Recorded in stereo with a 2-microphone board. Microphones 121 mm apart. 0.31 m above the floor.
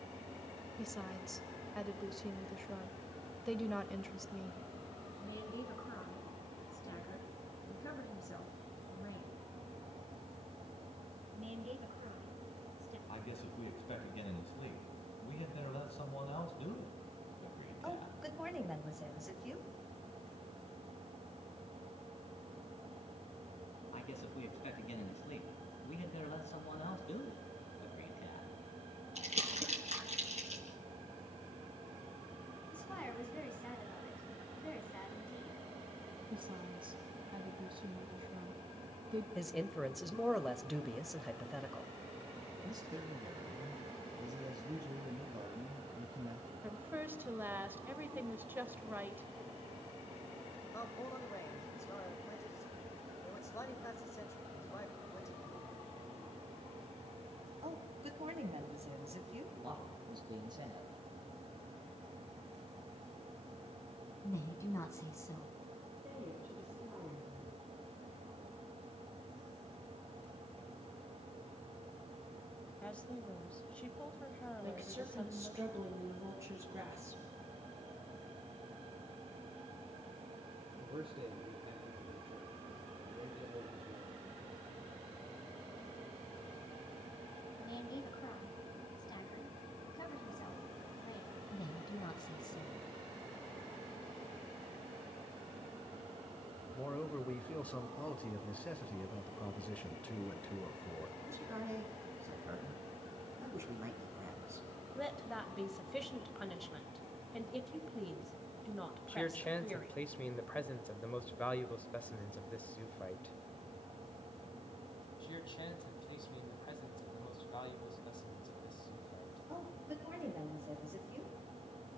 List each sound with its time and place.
0.8 s a woman speaking: centre (ahead or behind), 1.0 m
5.2 s a woman speaking: 25° left (ahead or behind), 3.5 m
11.3 s a woman speaking: 70° right (ahead or behind), 3.5 m
13.1 s a man speaking: 60° left (ahead or behind), 2.5 m
17.8 s a woman speaking: centre (ahead or behind), 2 m
23.9 s a man speaking: 65° left (ahead or behind), 3 m
29.1 s crumpling: 65° right (ahead or behind), 4 m
32.7 s a woman speaking: 10° left (ahead or behind), 3 m
36.3 s a woman speaking: 45° right (ahead or behind), 2.5 m
39.4 s a man speaking: centre (ahead or behind), 1.0 m
42.6 s a man speaking: 35° right (ahead or behind), 1.6 m
46.6 s a woman speaking: 15° right (ahead or behind), 1.2 m
50.7 s a man speaking: 25° left (ahead or behind), 1.6 m
57.6 s a woman speaking: 60° right (ahead or behind), 3 m
59.5 s a man speaking: 35° right (ahead or behind), 4.5 m
64.2 s a woman speaking: 25° left (ahead or behind), 2.5 m
66.0 s a woman speaking: 15° right (ahead or behind), 5.5 m
72.8 s a woman speaking: 10° left (ahead or behind), 1.5 m
74.6 s a woman speaking: 25° right (ahead or behind), 6 m
80.8 s a man speaking: 45° right (ahead or behind), 4.5 m
87.6 s a woman speaking: 35° left (ahead or behind), 2.5 m
91.5 s a woman speaking: 35° left (ahead or behind), 1.3 m
96.7 s a man speaking: 10° left (ahead or behind), 1.1 m
101.2 s a man speaking: 20° right (ahead or behind), 2.5 m
105.0 s a woman speaking: centre (ahead or behind), 1.4 m
109.1 s a man speaking: 10° left (ahead or behind), 0.9 m
115.2 s a man speaking: 40° left (ahead or behind), 2 m
119.5 s a woman speaking: 20° right (ahead or behind), 7 m